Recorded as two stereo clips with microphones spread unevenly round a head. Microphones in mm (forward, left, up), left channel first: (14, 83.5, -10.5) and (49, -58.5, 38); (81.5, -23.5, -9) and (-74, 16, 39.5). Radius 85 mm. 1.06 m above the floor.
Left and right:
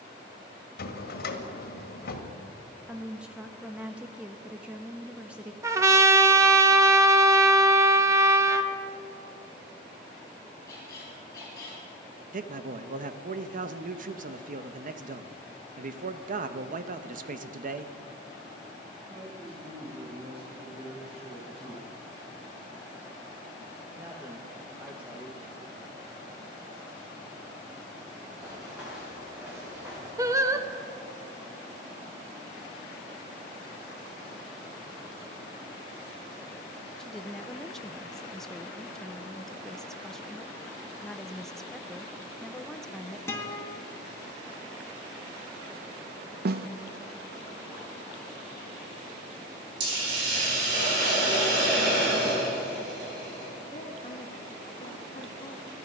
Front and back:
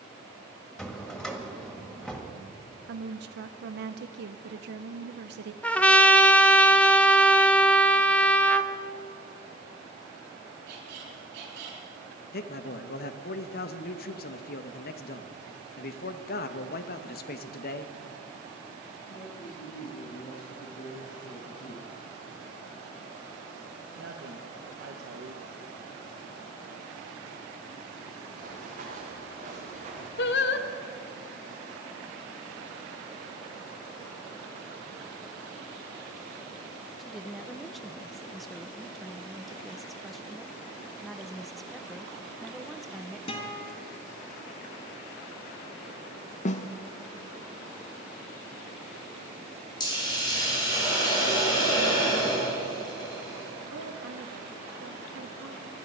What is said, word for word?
Thunderstruck romantic youth at a German university. Dick, my boy, we'll have forty thousand new troops on the field at the next dome. And before God, we'll wipe out the disgrace of today. She did never mention this, Miss Whaley, turning to face his questioner. Not as Missus Pepper, never once found it.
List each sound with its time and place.
0.8 s a drawer: 80° left, 1.7 m
2.9 s a woman speaking: 170° right, 0.6 m
5.6 s a trumpet: 115° right, 0.6 m
10.7 s a squeak: straight behind, 4 m
12.3 s a man speaking: 40° right, 0.9 m
19.1 s a man speaking: 25° right, 8 m
23.9 s a woman speaking: 170° right, 1.2 m
28.4 s running footsteps: 160° right, 5.5 m; by 30.1 s 150° right, 5.5 m
30.2 s singing: 5° right, 0.9 m
37.0 s a woman speaking: 50° left, 0.8 m
43.3 s a guitar: 35° left, 1.6 m
46.5 s a snare drum: 50° right, 0.7 m
49.8 s a hiss: 80° right, 5 m
53.7 s a woman speaking: 155° left, 1.4 m